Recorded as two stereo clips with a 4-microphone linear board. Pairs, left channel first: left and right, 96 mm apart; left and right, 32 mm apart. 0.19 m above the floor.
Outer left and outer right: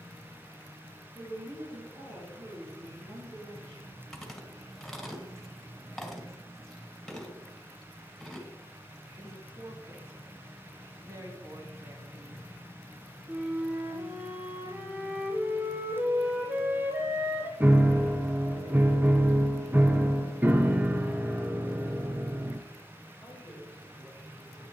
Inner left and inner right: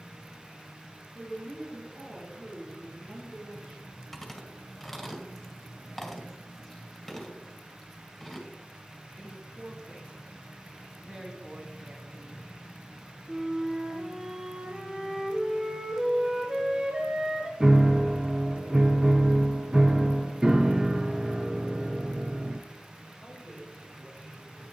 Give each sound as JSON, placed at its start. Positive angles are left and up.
{"t": 1.1, "sound": "a woman speaking", "side_deg": -40, "distance_m": 4.5}
{"t": 4.1, "sound": "chewing", "side_deg": 0, "distance_m": 1.6}
{"t": 9.2, "sound": "a woman speaking", "side_deg": -30, "distance_m": 1.6}
{"t": 13.3, "sound": "a flute", "side_deg": -20, "distance_m": 3.0}
{"t": 17.6, "sound": "a piano", "side_deg": -15, "distance_m": 0.6}
{"t": 23.2, "sound": "a man speaking", "side_deg": 10, "distance_m": 5.0}